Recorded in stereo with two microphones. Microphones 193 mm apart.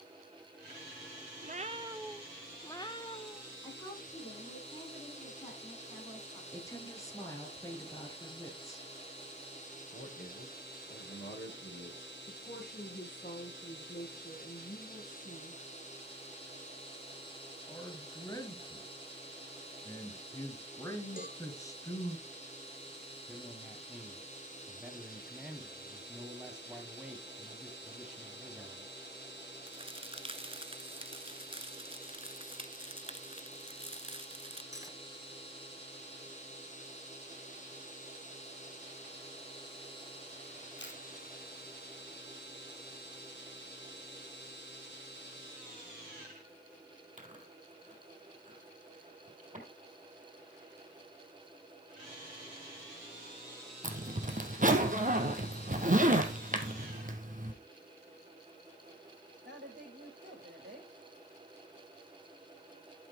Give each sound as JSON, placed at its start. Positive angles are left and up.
{"t": 1.4, "sound": "a cat meowing", "side_deg": -45, "distance_m": 0.5}
{"t": 3.6, "sound": "a woman speaking", "side_deg": 15, "distance_m": 6.5}
{"t": 6.5, "sound": "a woman speaking", "side_deg": 15, "distance_m": 2.5}
{"t": 9.9, "sound": "a man speaking", "side_deg": 35, "distance_m": 6.5}
{"t": 12.3, "sound": "a woman speaking", "side_deg": 40, "distance_m": 3.5}
{"t": 17.7, "sound": "a man speaking", "side_deg": 15, "distance_m": 2.0}
{"t": 21.2, "sound": "a cowbell", "side_deg": 45, "distance_m": 2.0}
{"t": 23.3, "sound": "a man speaking", "side_deg": -5, "distance_m": 2.0}
{"t": 29.7, "sound": "a crack", "side_deg": -30, "distance_m": 0.9}
{"t": 34.7, "sound": "cutlery clinking", "side_deg": -15, "distance_m": 0.9}
{"t": 40.8, "sound": "a camera shutter", "side_deg": 65, "distance_m": 2.5}
{"t": 47.2, "sound": "chewing", "side_deg": -40, "distance_m": 3.5}
{"t": 53.8, "sound": "a zipper", "side_deg": -45, "distance_m": 1.4}
{"t": 59.5, "sound": "a woman speaking", "side_deg": -65, "distance_m": 4.5}